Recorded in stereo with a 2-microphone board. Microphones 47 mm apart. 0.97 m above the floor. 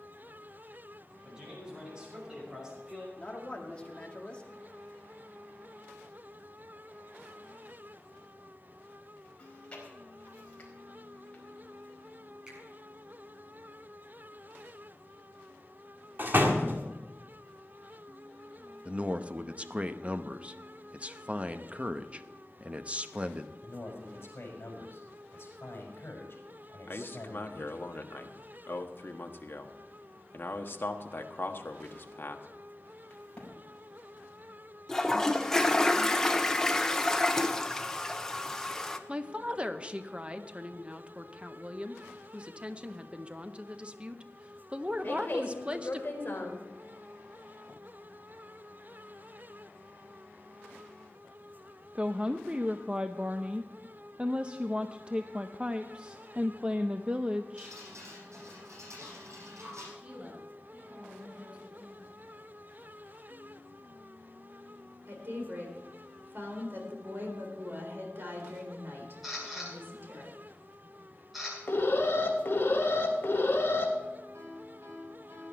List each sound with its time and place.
1.2 s a man speaking: 20° right (ahead or behind), 7.5 m; by 3.1 s 15° right (ahead or behind), 6 m
3.2 s a man speaking: 20° left (ahead or behind), 2 m
9.4 s chewing: 20° left (ahead or behind), 5 m
12.5 s a finger snap: 20° right (ahead or behind), 8 m
16.2 s a door slam: 50° right (ahead or behind), 1.8 m
18.9 s a man speaking: 30° right (ahead or behind), 0.8 m
23.6 s a man speaking: 50° left (ahead or behind), 5.5 m
26.9 s a man speaking: 45° left (ahead or behind), 1.3 m
33.1 s a crack: 20° left (ahead or behind), 5.5 m
34.9 s a toilet flushing: 10° left (ahead or behind), 0.9 m
39.1 s a woman speaking: 20° right (ahead or behind), 0.8 m
45.0 s a woman speaking: 40° left (ahead or behind), 4 m
52.0 s a woman speaking: 25° right (ahead or behind), 0.5 m
57.6 s dripping: 80° right, 7.5 m
60.0 s a woman speaking: 30° right (ahead or behind), 4.5 m
65.1 s a woman speaking: 50° right (ahead or behind), 4 m
69.2 s a camera shutter: 5° right (ahead or behind), 7 m
71.7 s an alarm: 45° left (ahead or behind), 3 m
74.3 s a piano: 80° right, 5.5 m